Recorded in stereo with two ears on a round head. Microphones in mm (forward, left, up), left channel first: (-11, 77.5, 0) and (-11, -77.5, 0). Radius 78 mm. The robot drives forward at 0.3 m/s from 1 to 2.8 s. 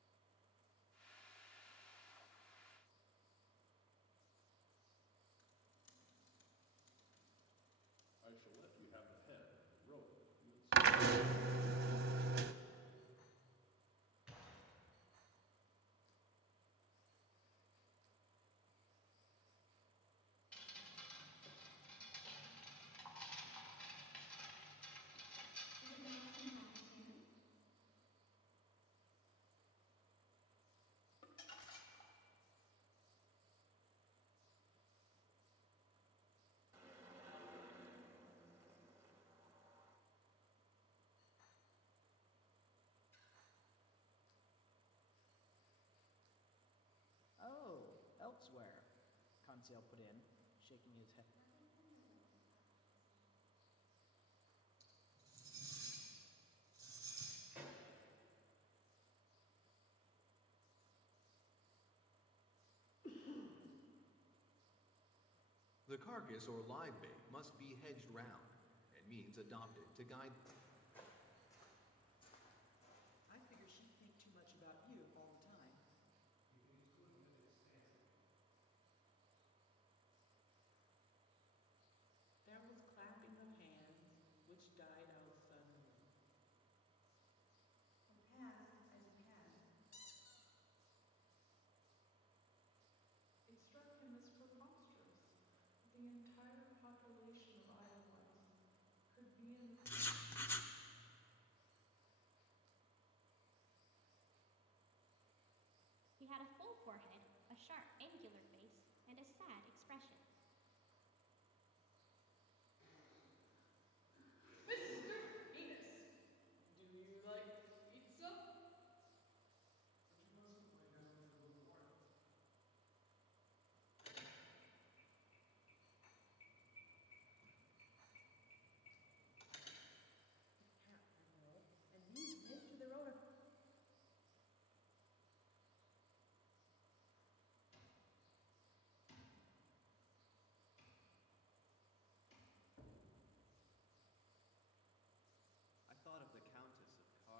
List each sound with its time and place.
5.4 s typing on a keyboard: 80° left, 1.7 m
8.2 s a man speaking: 30° left (ahead or behind), 1.5 m
10.7 s a drill: 60° right (ahead or behind), 0.5 m
14.3 s a gunshot: 5° right (ahead or behind), 3.5 m
20.5 s dripping: 10° left (ahead or behind), 1.4 m
25.8 s a woman speaking: 70° left (ahead or behind), 3 m
31.2 s crumpling: 30° left (ahead or behind), 1.4 m
36.7 s a whoosh: 15° right (ahead or behind), 0.8 m
43.1 s a splash: 15° left (ahead or behind), 3 m
47.4 s a man speaking: 30° left (ahead or behind), 0.6 m
51.3 s a woman speaking: 35° left (ahead or behind), 3 m
54.8 s cutlery clinking: 20° right (ahead or behind), 3.5 m
57.5 s a pop: 10° right (ahead or behind), 2 m
63.0 s a cough: 50° left (ahead or behind), 1.5 m
65.9 s a man speaking: 5° left (ahead or behind), 0.7 m
70.5 s footsteps: centre (ahead or behind), 2 m; by 73.7 s 50° left (ahead or behind), 3 m
73.3 s a man speaking: 55° left (ahead or behind), 1.1 m
76.5 s a man speaking: 30° left (ahead or behind), 4.5 m
82.5 s a woman speaking: 50° left (ahead or behind), 1.7 m
88.1 s a woman speaking: 65° left (ahead or behind), 3.5 m
89.9 s a squeak: 45° left (ahead or behind), 1.6 m
93.5 s a woman speaking: 20° left (ahead or behind), 4 m
99.8 s writing: 15° left (ahead or behind), 0.6 m
106.2 s a woman speaking: 35° right (ahead or behind), 0.6 m
112.8 s a zipper: 35° left (ahead or behind), 5 m
114.7 s a shout: 30° left (ahead or behind), 2.5 m
120.1 s a man speaking: 65° left (ahead or behind), 5.5 m
124.0 s an alarm: 35° left (ahead or behind), 2 m
130.6 s a woman speaking: 60° left (ahead or behind), 1.3 m
132.2 s a squeak: 45° left (ahead or behind), 0.5 m
137.7 s an alarm clock: 40° left (ahead or behind), 4 m
142.8 s a thud: 55° left (ahead or behind), 5.5 m
145.9 s a man speaking: 45° left (ahead or behind), 0.7 m